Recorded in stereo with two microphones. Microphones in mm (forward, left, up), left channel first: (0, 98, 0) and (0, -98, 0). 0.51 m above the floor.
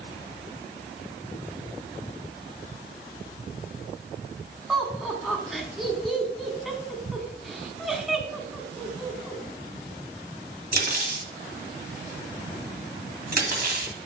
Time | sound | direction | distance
4.7 | laughter | centre (ahead or behind) | 1.1 m
10.7 | cutlery clinking | 50° right (ahead or behind) | 1.8 m